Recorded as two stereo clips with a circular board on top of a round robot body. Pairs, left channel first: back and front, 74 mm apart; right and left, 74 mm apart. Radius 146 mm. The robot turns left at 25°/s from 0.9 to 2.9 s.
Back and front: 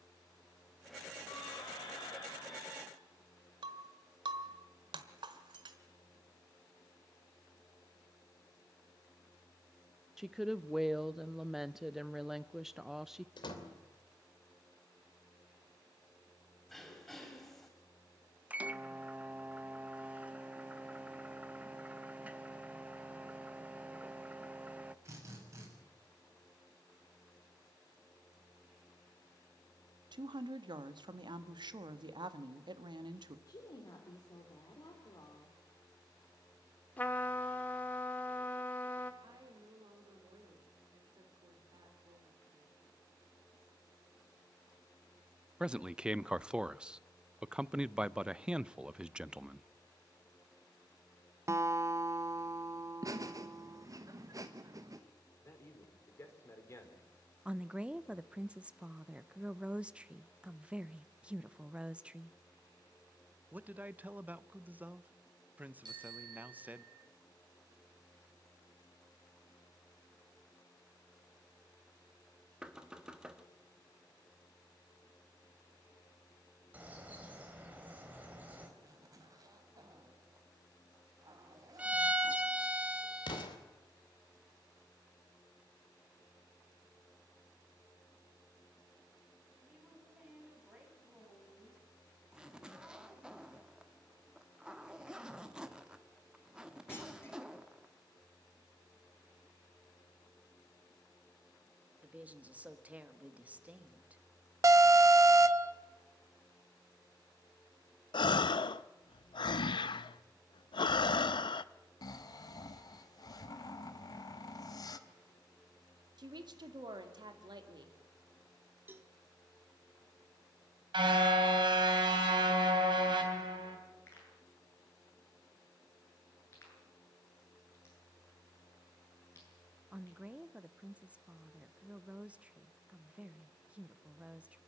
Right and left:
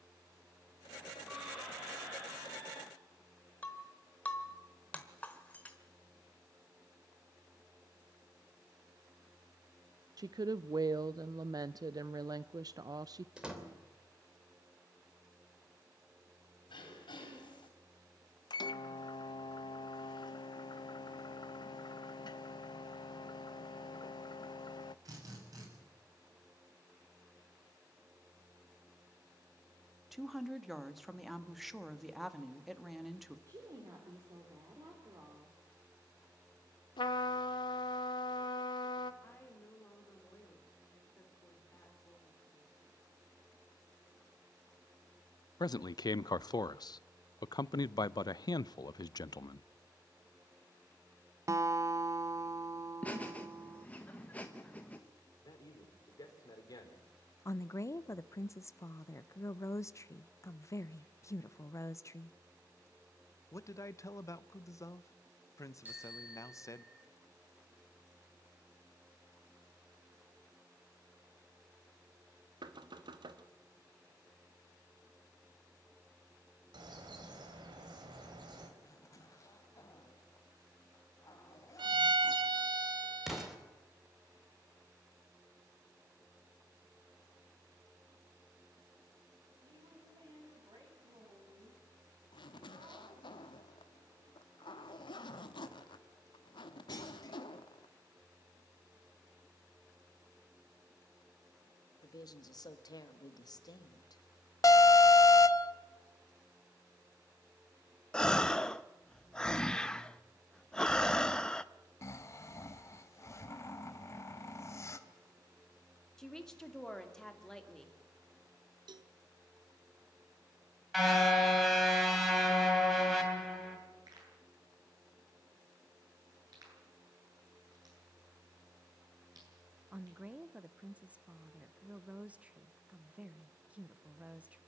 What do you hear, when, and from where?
1.3 s a squeak: 175° left, 6.5 m; by 2.8 s 135° left, 6.5 m
3.6 s breaking glass: 20° right, 1.1 m
10.2 s a woman speaking: 85° left, 0.5 m
13.4 s a door slam: 170° left, 3 m
16.7 s throat clearing: 95° right, 5.5 m
18.5 s a microwave: 70° right, 0.5 m
25.1 s a drill: 55° left, 7 m
30.1 s a woman speaking: 5° left, 1.5 m
33.5 s a woman speaking: 135° left, 3.5 m
37.0 s a trumpet: 110° right, 0.8 m
39.2 s a woman speaking: 25° right, 3 m
45.6 s a man speaking: 75° right, 0.5 m
51.5 s a guitar: 50° left, 0.7 m
53.0 s laughter: 25° right, 1.4 m
55.4 s a man speaking: 125° right, 4 m
57.5 s a woman speaking: 70° right, 0.7 m
63.5 s a man speaking: 60° right, 1.0 m
65.8 s a bicycle bell: 20° left, 5 m
72.6 s knocking: 80° left, 1.4 m
76.7 s a bird: 70° left, 3 m
78.8 s a zipper: 40° right, 2.5 m
81.8 s a violin: 75° left, 1.2 m
83.3 s an explosion: 175° left, 2.5 m
89.6 s a woman speaking: 75° left, 9 m
92.3 s a zipper: 80° right, 1.1 m
96.9 s a clunk: 120° right, 3.5 m
102.0 s a woman speaking: 70° right, 1.9 m
104.6 s an alarm: 45° right, 0.8 m
108.1 s a gasp: 170° right, 0.6 m
112.0 s snoring: 140° right, 1.1 m
116.2 s a woman speaking: 5° right, 2.5 m
118.9 s a cowbell: 65° left, 0.8 m
120.9 s a car horn: straight ahead, 3.5 m
124.1 s a pop: 125° left, 9 m
129.9 s a woman speaking: 45° left, 0.8 m